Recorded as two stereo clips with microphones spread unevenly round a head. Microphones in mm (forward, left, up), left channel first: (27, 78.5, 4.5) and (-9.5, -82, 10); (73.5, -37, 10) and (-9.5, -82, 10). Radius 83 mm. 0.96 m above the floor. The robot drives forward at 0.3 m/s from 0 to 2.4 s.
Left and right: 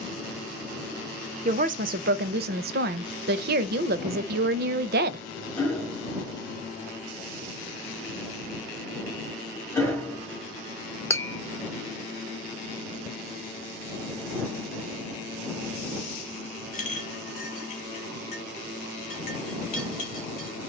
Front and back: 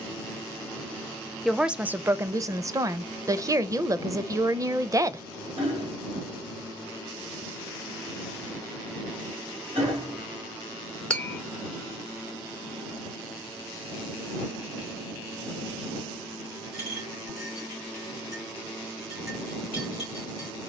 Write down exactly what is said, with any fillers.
Your horse must have broken loose in the storm, but here you look as if you were nearly dead.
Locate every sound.
1.4 s a woman speaking: 65° right, 0.5 m; by 5.3 s 105° right, 0.5 m
5.6 s hammering: 150° left, 1.8 m
11.1 s tapping: 90° left, 0.6 m
16.7 s a clink: 120° left, 1.9 m